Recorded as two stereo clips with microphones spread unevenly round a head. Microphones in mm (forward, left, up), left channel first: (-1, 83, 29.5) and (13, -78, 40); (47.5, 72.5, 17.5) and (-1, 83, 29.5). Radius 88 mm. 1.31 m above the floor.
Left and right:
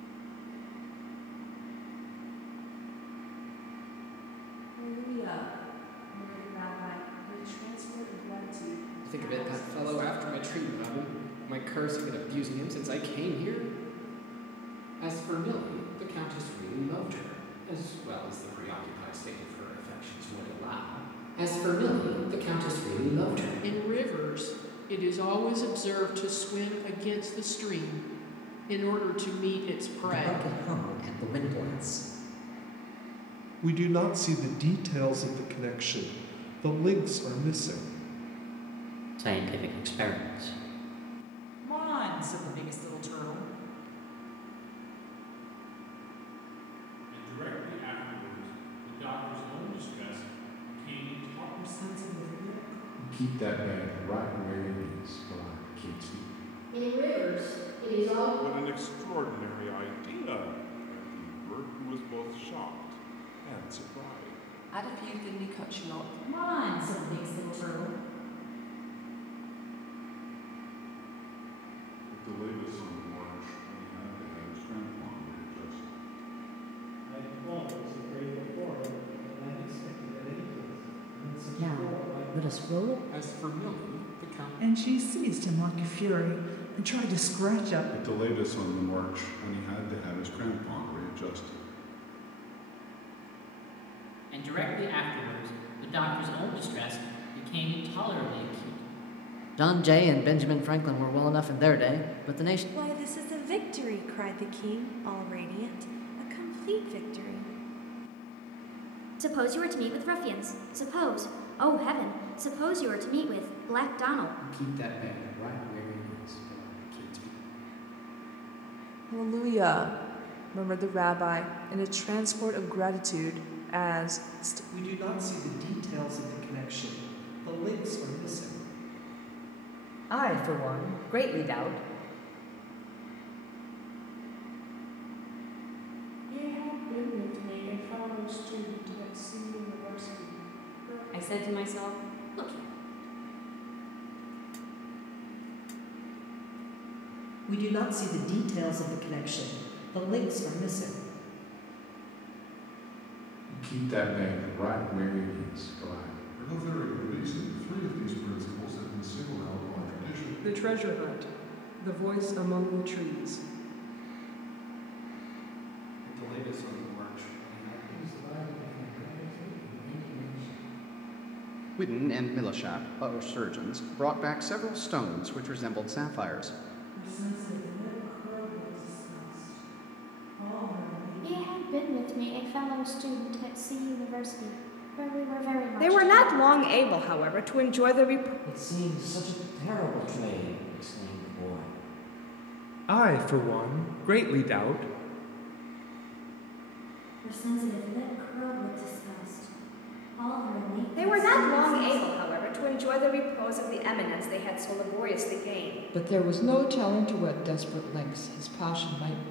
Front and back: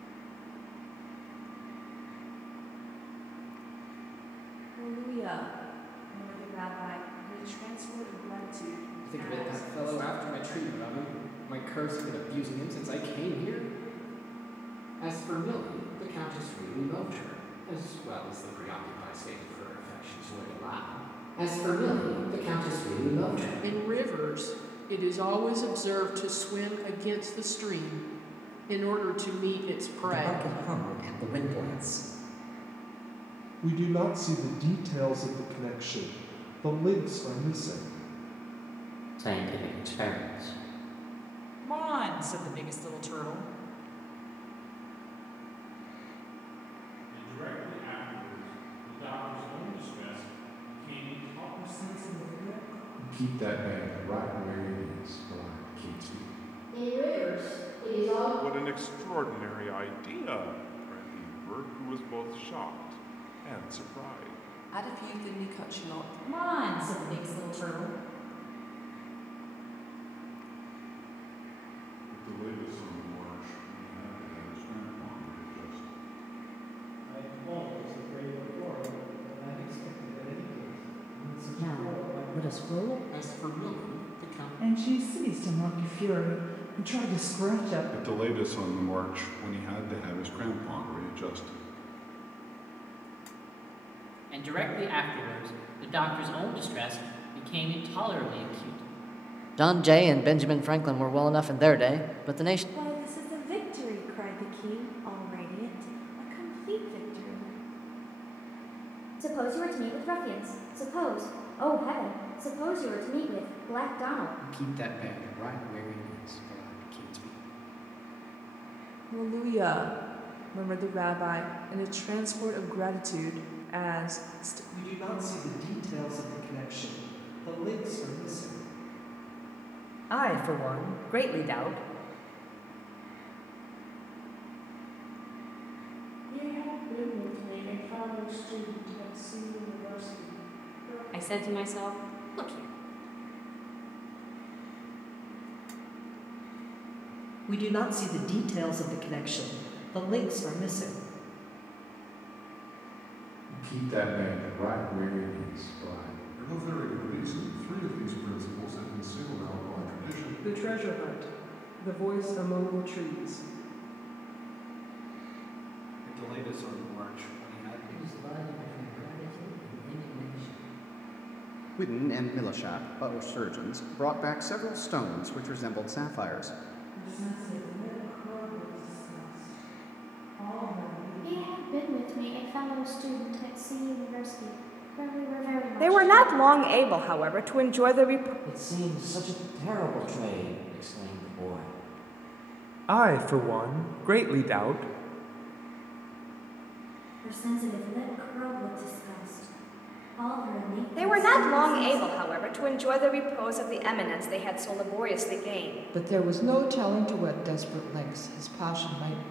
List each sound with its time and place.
4.8 s a woman speaking: 110° left, 0.9 m; by 10.1 s 105° left, 5 m
9.1 s a man speaking: 50° right, 1.2 m
15.0 s a man speaking: 125° right, 3.5 m
21.4 s a man speaking: 120° right, 4.5 m
23.6 s a woman speaking: 140° left, 1.3 m
30.0 s a man speaking: 125° left, 2.5 m
33.6 s a man speaking: 135° right, 0.9 m
39.2 s a man speaking: 40° right, 1.0 m
41.6 s a woman speaking: 70° left, 2 m
47.1 s a man speaking: 130° right, 5 m
51.6 s a woman speaking: 65° right, 4.5 m
53.0 s a man speaking: 160° left, 1.4 m
56.7 s a woman speaking: 80° right, 4.5 m
58.4 s a man speaking: 45° left, 1.0 m
64.7 s a woman speaking: 15° left, 1.7 m
66.3 s a woman speaking: 80° left, 2.0 m
72.1 s a man speaking: 160° right, 1.5 m
77.0 s a man speaking: 145° right, 3.5 m
81.6 s a woman speaking: 45° right, 0.6 m
83.1 s a man speaking: 10° right, 1.7 m
84.6 s a woman speaking: 120° right, 1.1 m
87.9 s a man speaking: 105° left, 2 m
94.3 s a man speaking: 95° left, 2 m
99.6 s a man speaking: 85° left, 0.6 m
102.8 s a woman speaking: 125° right, 0.8 m
109.2 s a woman speaking: 80° right, 0.7 m
114.4 s a man speaking: 60° left, 2.5 m
119.1 s a woman speaking: 155° right, 0.5 m
124.7 s a man speaking: 60° right, 2 m
130.1 s a man speaking: 25° left, 1.2 m
136.3 s a woman speaking: 140° right, 4 m
141.1 s a woman speaking: 70° left, 1.5 m
147.5 s a man speaking: 55° left, 1.4 m
153.5 s a man speaking: straight behind, 5.5 m
156.4 s a man speaking: 145° left, 5.5 m
160.4 s a woman speaking: 65° right, 1.3 m
166.1 s a man speaking: 105° left, 4.5 m
167.9 s a man speaking: 120° left, 3 m
171.8 s a man speaking: straight ahead, 0.6 m
176.9 s a woman speaking: 95° right, 5.5 m
181.2 s a woman speaking: 155° right, 1.7 m
185.8 s a woman speaking: 135° left, 0.5 m
188.4 s a man speaking: 125° left, 1.3 m
192.9 s a man speaking: 135° left, 0.6 m
197.2 s a woman speaking: 145° left, 4.5 m
201.0 s a woman speaking: 65° left, 1.6 m
205.9 s a woman speaking: 155° left, 1.1 m